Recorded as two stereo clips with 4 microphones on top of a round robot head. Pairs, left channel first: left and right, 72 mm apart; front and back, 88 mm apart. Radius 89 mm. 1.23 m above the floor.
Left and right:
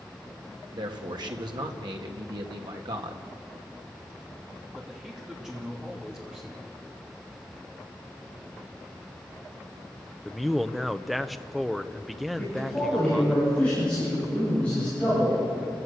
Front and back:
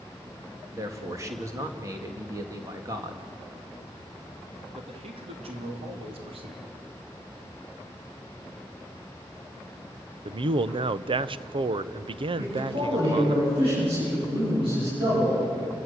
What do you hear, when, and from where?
0.7 s a man speaking: 120° right, 2 m
4.8 s a man speaking: 170° right, 3 m
10.2 s a man speaking: straight behind, 0.8 m
12.4 s a man speaking: 170° left, 10 m